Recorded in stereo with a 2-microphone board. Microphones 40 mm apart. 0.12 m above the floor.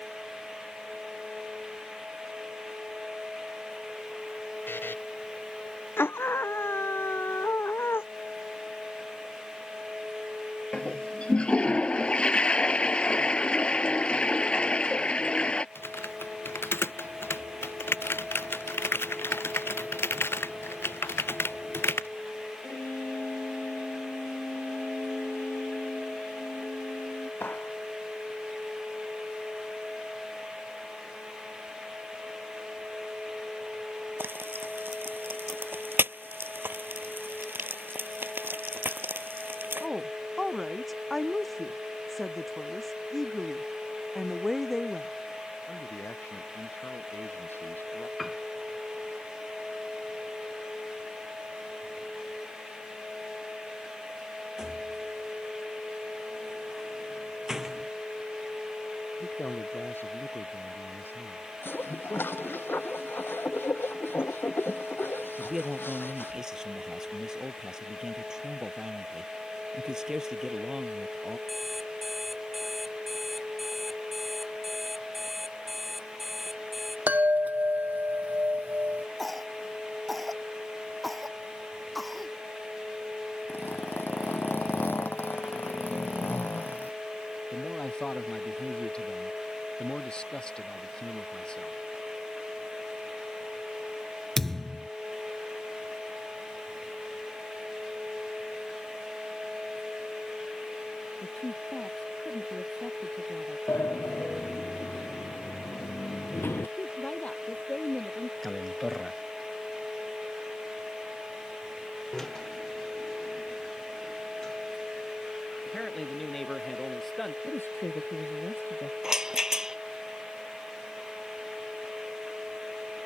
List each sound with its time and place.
4.7 s a buzzer: 60° left (ahead or behind)
6.0 s a scream: 70° left (ahead or behind)
10.7 s a toilet flushing: 30° left (ahead or behind)
15.8 s typing on a keyboard: 75° left (ahead or behind)
22.6 s a violin: 65° left (ahead or behind)
27.4 s a clap: 55° left (ahead or behind)
34.2 s frying: 70° right (ahead or behind)
39.8 s a woman speaking: centre (ahead or behind)
45.7 s a man speaking: 65° left (ahead or behind)
48.2 s a piano: centre (ahead or behind)
54.6 s a rattle: 10° right (ahead or behind)
59.2 s a man speaking: 60° left (ahead or behind)
61.6 s dishes clattering: 65° left (ahead or behind)
65.4 s a man speaking: 15° right (ahead or behind)
71.5 s an alarm clock: 5° right (ahead or behind)
77.1 s a chime: 45° right (ahead or behind)
79.2 s a cough: 5° left (ahead or behind)
83.5 s a zipper: 65° left (ahead or behind)
87.5 s a man speaking: 20° left (ahead or behind)
94.4 s a thud: 10° left (ahead or behind)
101.2 s a woman speaking: 35° left (ahead or behind)
103.7 s a sliding door: 80° left
106.8 s a woman speaking: 30° left (ahead or behind)
108.4 s a man speaking: 5° left (ahead or behind)
112.1 s a drill: 10° left (ahead or behind)
115.7 s a man speaking: 5° left (ahead or behind)
117.4 s a woman speaking: 60° left (ahead or behind)
119.0 s a rattle: 15° right (ahead or behind)